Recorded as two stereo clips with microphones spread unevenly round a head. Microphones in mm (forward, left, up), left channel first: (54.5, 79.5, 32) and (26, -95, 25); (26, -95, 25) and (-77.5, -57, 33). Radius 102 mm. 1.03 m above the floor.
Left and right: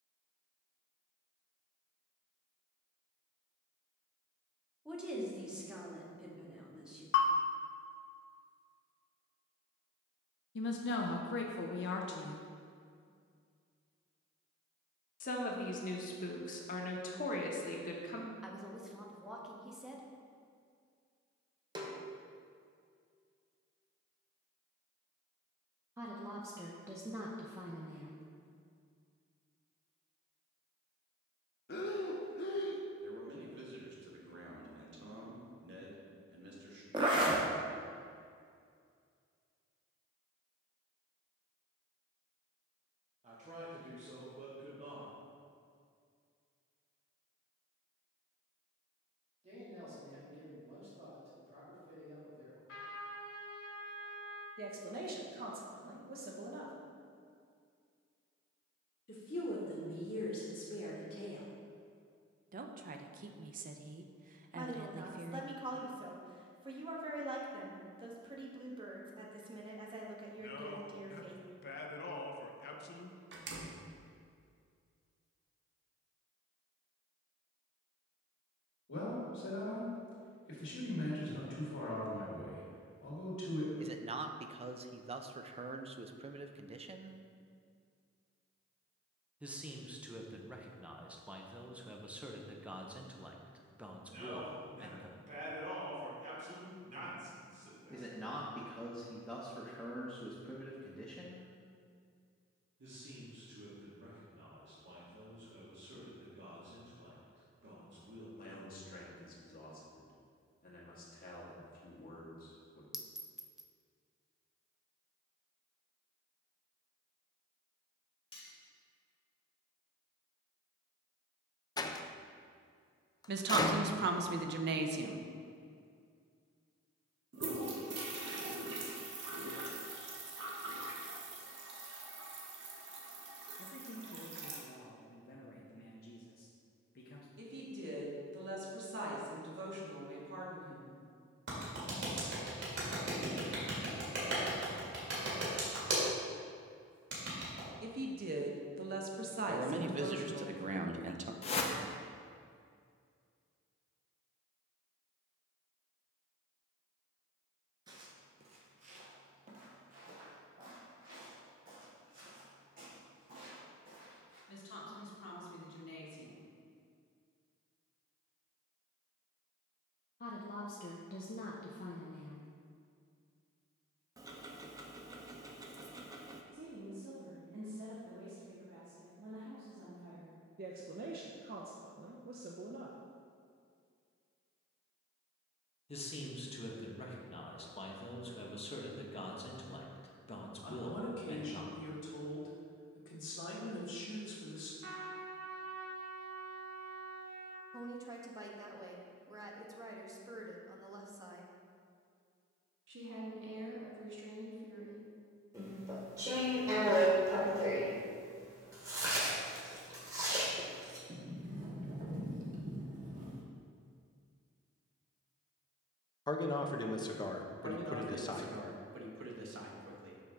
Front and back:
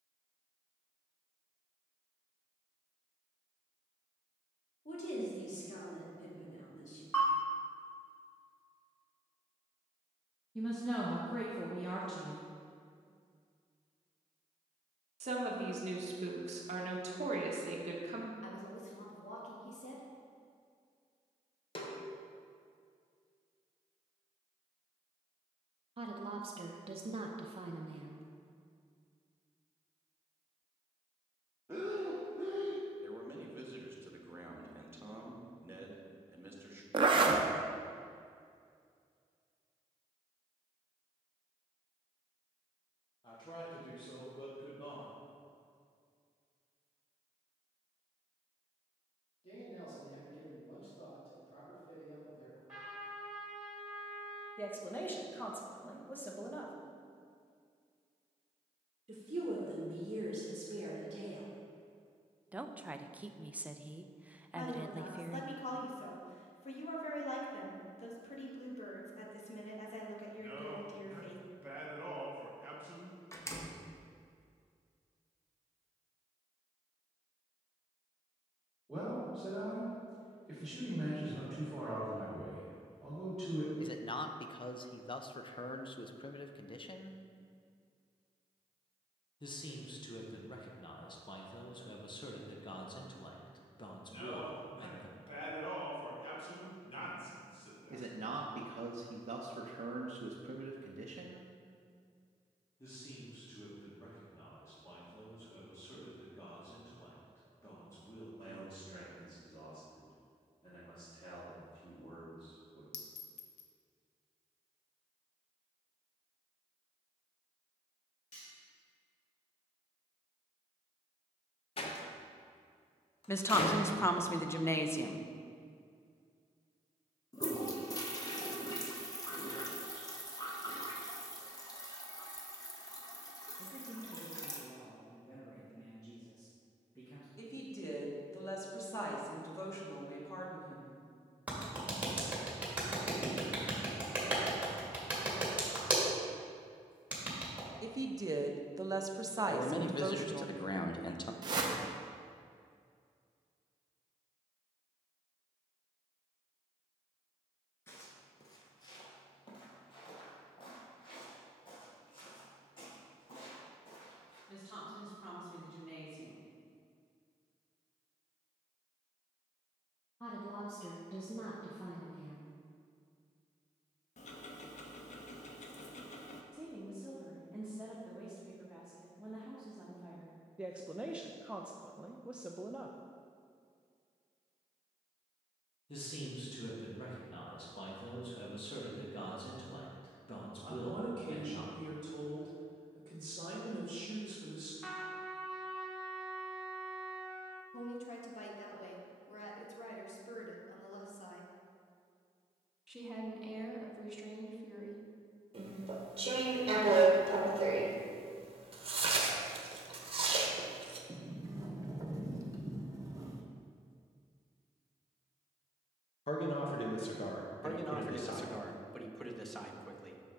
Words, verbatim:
What is the Scarlet Pimpernel, monsieur? You must know how grateful we are to you. Some of these new spooks are notoriously good company. I was always fond of walking, he said. Potted lobster does not define a man. There were many visitors to the ground, and Tom, Ned, and Mister Sh I tried to do so, but could not. Danny and Nelson hadn't given much thought to the proper fitting up of their equipment. The explanation, consequently, was simple enough. To few of them the years to spare the tale. Don't try to keep me, said he, evidently fearing. Let me call you so, for you are very like them, those pretty blue birds, at this minute as I look at your no, dear, dear face. Bad at all for absolute. Well, said Alan, if the shooting match is not too far out of my way, I'll go to it. Is it not because he thus returns to his primitive condition? This seems to have been recognized by those who have asserted that God's intellect, God's no, will, and the... bad at all for absolute nonsense. Is it not because he thus returns to his primitive condition? This seems to have been recognized by those who have asserted that God's intellect, God's will... My own strength is exhausted, and I must tell in a few words what... Miss Tompkins promised me the gymnasium. If he did, the less precise and devotional may pardon him. If he did, the less precise. There were many visitors to the ground and t- Miss Thompson's promised me the gymnasium. Potted lobster does not define a man. Saving the silver instead of the waste paper basket when the house is on fire. The explanation, consequently, was simple enough. This seems to have been recognized by those who have asserted that God's intellect, God's will... On one occasion, we are told, a consignment of shoes for this... Pony tried to bite that way, whereat its rider spurred it on the left side. She had an air of restrained fury. Chewing Antelope, Part three. Hargan offered him a cigar. Hargan offered him a cigar, but he put it aside quickly.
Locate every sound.
4.8 s a woman speaking: 15° right, 1.7 m
7.1 s a bell: 60° left, 0.7 m
10.6 s a woman speaking: 65° left, 0.6 m
15.2 s a woman speaking: 130° left, 0.8 m
18.4 s a woman speaking: 15° right, 1.1 m
21.8 s a snare drum: 40° right, 1.2 m
26.0 s a woman speaking: 170° right, 0.6 m
31.7 s breathing: 90° left, 0.6 m
33.0 s a man speaking: 130° right, 1.4 m
36.9 s a zipper: 170° right, 0.6 m
43.2 s a man speaking: 60° right, 1.2 m
49.4 s a man speaking: 45° right, 2.5 m
52.7 s a trumpet: 75° left, 2.0 m
54.6 s a woman speaking: 90° right, 1.3 m
59.1 s a woman speaking: 115° left, 1.1 m
62.5 s a woman speaking: 120° right, 0.5 m
64.5 s a woman speaking: 35° right, 1.1 m
70.4 s a man speaking: 85° left, 0.8 m
73.3 s a door slam: 85° right, 1.0 m
78.9 s a man speaking: 70° left, 1.9 m
83.8 s a man speaking: 50° right, 0.6 m
89.4 s a man speaking: 20° right, 0.8 m
94.1 s a man speaking: 55° right, 2.5 m
97.9 s a man speaking: 170° left, 0.5 m
102.8 s a man speaking: 85° right, 1.6 m
108.3 s a man speaking: 40° left, 1.9 m
112.9 s a clink: 10° right, 0.6 m
118.3 s cutlery clinking: 20° left, 1.9 m
121.8 s a door slam: 10° left, 0.5 m
123.3 s a woman speaking: 85° right, 0.7 m
127.3 s a toilet flushing: 80° right, 1.2 m
133.6 s a man speaking: 45° left, 0.8 m
137.4 s a woman speaking: 85° right, 1.8 m
141.5 s a clap: 125° right, 1.9 m
147.8 s a woman speaking: 140° right, 0.7 m
149.5 s a man speaking: 60° right, 0.7 m
151.4 s a whoosh: 125° left, 0.6 m
157.9 s footsteps: 60° right, 1.0 m
164.5 s a woman speaking: 75° left, 1.8 m
170.2 s a woman speaking: 55° left, 0.7 m
174.2 s ticking: 30° right, 0.7 m
176.5 s a woman speaking: 115° right, 1.5 m
180.6 s a woman speaking: 120° right, 0.5 m
185.9 s a man speaking: 25° left, 1.2 m
190.6 s a woman speaking: 100° left, 1.3 m
194.8 s a trumpet: 110° right, 1.0 m
197.7 s a woman speaking: 30° right, 1.1 m
202.9 s a woman speaking: 115° right, 1.6 m
205.5 s chewing: 170° right, 1.0 m
211.1 s a sliding door: 140° right, 1.0 m
216.3 s a man speaking: 15° left, 0.8 m
217.6 s a man speaking: 110° right, 1.2 m